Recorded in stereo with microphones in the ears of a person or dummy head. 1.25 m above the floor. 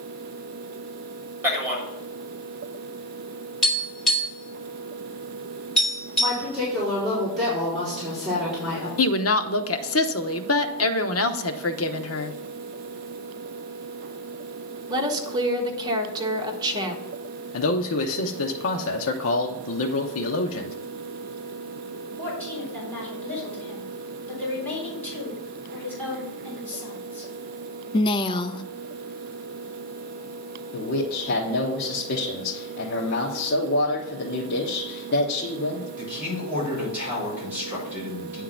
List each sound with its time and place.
1.4 s a man speaking: 20° right (ahead or behind), 3.5 m
3.6 s tapping: 5° right (ahead or behind), 4.5 m
6.2 s a woman speaking: 10° right (ahead or behind), 3.5 m
9.0 s a woman speaking: 70° left (ahead or behind), 0.9 m
14.9 s a woman speaking: 30° right (ahead or behind), 1.3 m
17.5 s a man speaking: 70° left (ahead or behind), 0.8 m
22.2 s a woman speaking: centre (ahead or behind), 3.5 m
27.9 s a woman speaking: 20° left (ahead or behind), 0.8 m
30.7 s a man speaking: 50° left (ahead or behind), 1.7 m
36.0 s a man speaking: 15° right (ahead or behind), 5 m